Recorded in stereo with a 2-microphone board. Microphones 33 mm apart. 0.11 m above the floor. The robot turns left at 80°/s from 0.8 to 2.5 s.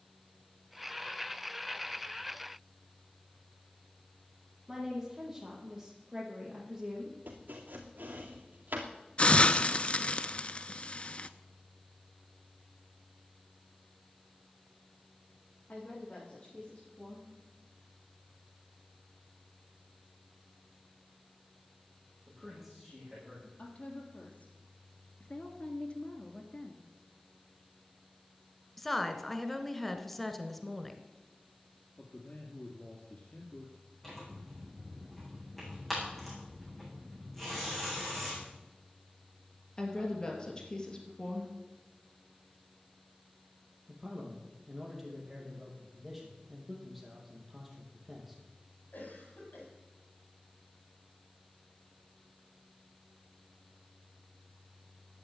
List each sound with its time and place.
4.7 s a woman speaking: 10° right (ahead or behind), 4.5 m
7.3 s chopping: 70° right (ahead or behind), 2 m
9.2 s a hiss: 40° left (ahead or behind), 0.6 m
15.7 s a woman speaking: 50° left (ahead or behind), 8.5 m
22.3 s a man speaking: 5° right (ahead or behind), 7.5 m
23.6 s a woman speaking: 50° left (ahead or behind), 3.5 m
25.2 s a woman speaking: 40° left (ahead or behind), 1.6 m
28.8 s a woman speaking: 5° left (ahead or behind), 1.1 m
32.0 s a man speaking: 50° left (ahead or behind), 2 m
34.0 s tearing paper: 10° left (ahead or behind), 7 m
39.8 s a woman speaking: 30° left (ahead or behind), 2.5 m
43.9 s a man speaking: centre (ahead or behind), 4.5 m
48.9 s a cough: 70° left (ahead or behind), 4 m